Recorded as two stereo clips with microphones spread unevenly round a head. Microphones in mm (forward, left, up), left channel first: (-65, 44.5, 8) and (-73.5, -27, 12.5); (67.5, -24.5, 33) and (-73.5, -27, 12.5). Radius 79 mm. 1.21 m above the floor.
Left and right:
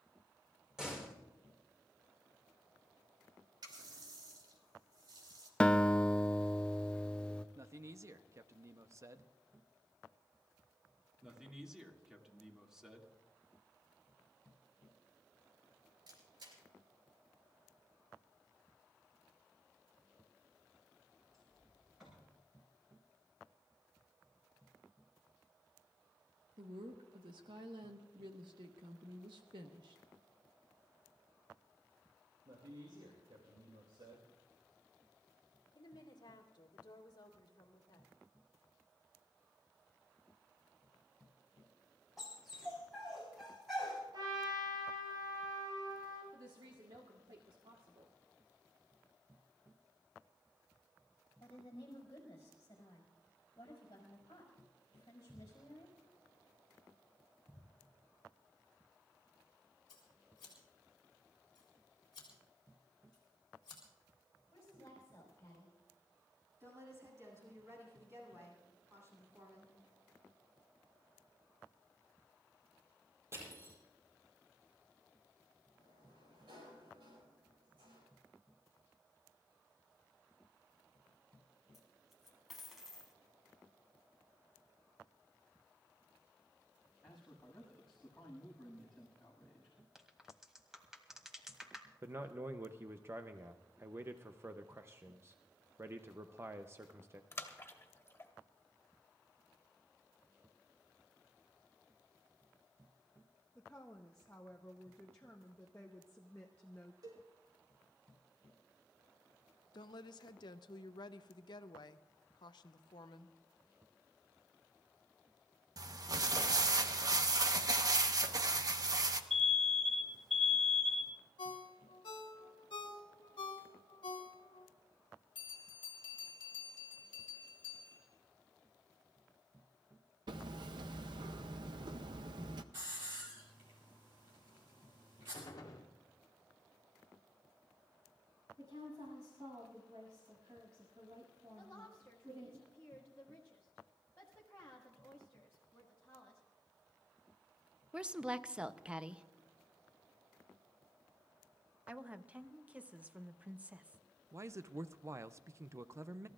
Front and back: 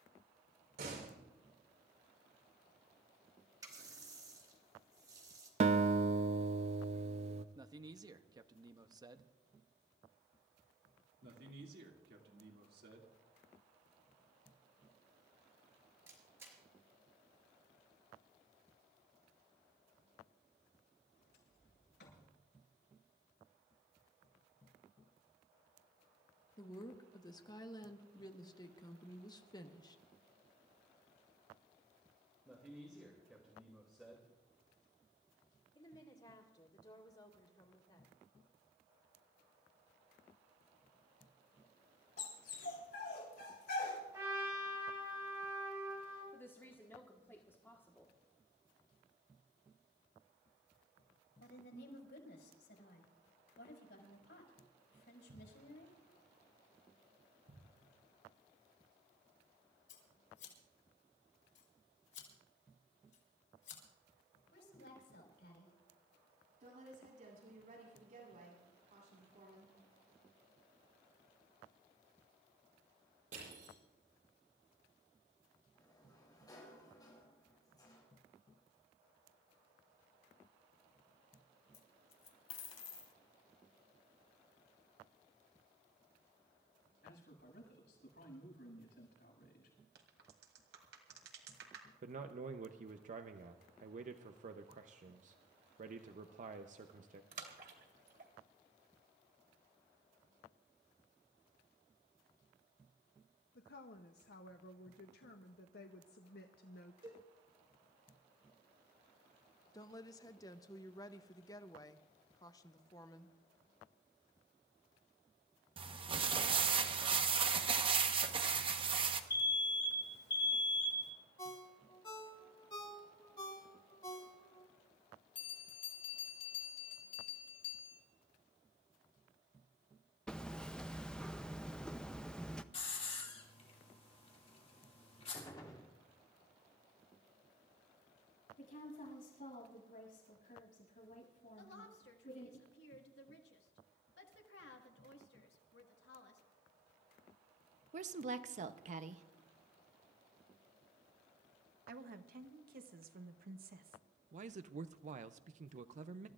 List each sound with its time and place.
0.8 s a door slam: straight behind, 4 m
3.6 s a running tap: 110° right, 3 m
5.6 s a guitar: 155° left, 0.7 m
7.5 s a man speaking: 135° right, 0.7 m
11.2 s a man speaking: straight behind, 2.5 m
16.1 s a camera shutter: 105° right, 5 m
21.2 s a sliding door: 5° right, 7.5 m
26.6 s a woman speaking: 65° right, 1.3 m
32.5 s a man speaking: 95° right, 2.5 m
35.8 s a woman speaking: 55° left, 2.0 m
42.2 s a dog barking: 10° right, 4 m
44.1 s a trumpet: 110° right, 9.5 m
46.3 s a woman speaking: 80° right, 1.4 m
51.4 s a woman speaking: 20° left, 5 m
55.3 s a thud: 155° right, 6 m
59.9 s scissors: 20° left, 3.5 m
64.5 s a woman speaking: 15° left, 6.5 m
66.6 s a woman speaking: 145° right, 9 m
73.3 s crushing: 145° right, 9 m
75.8 s a sliding door: 65° right, 6 m
81.7 s a dropped coin: 10° right, 1.4 m
87.0 s a man speaking: 5° right, 7.5 m
90.0 s a crack: straight behind, 2 m
92.0 s a man speaking: 150° right, 0.8 m
97.3 s a splash: 140° left, 2.5 m
103.5 s a woman speaking: 10° left, 0.8 m
107.0 s a cowbell: 120° right, 5 m
109.7 s a woman speaking: 70° left, 0.7 m
115.8 s crumpling: 130° right, 1.2 m
119.3 s an alarm: 5° right, 2.0 m
121.4 s a ringtone: 60° left, 2 m
125.3 s a bell: 45° left, 2.5 m
130.3 s hammering: 80° right, 0.6 m
132.7 s a hiss: 45° right, 3 m
135.3 s a gunshot: 55° left, 1.0 m
138.6 s a woman speaking: 30° right, 8 m
141.6 s a woman speaking: 10° left, 1.7 m
147.9 s a woman speaking: 175° right, 0.7 m
151.9 s a woman speaking: 170° right, 1.0 m
154.3 s a man speaking: 150° right, 0.5 m